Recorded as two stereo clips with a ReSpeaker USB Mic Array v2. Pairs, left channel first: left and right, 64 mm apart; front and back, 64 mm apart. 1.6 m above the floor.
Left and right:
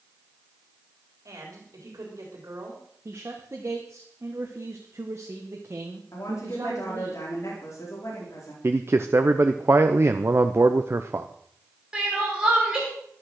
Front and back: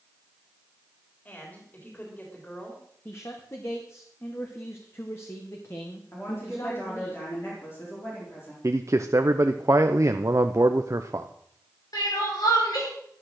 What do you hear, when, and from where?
1.2 s a man speaking: 65° right, 3.5 m
3.0 s a man speaking: 45° right, 1.7 m
6.1 s a woman speaking: 50° left, 4.5 m
8.6 s a man speaking: 140° right, 0.8 m
11.9 s crying: 15° right, 6 m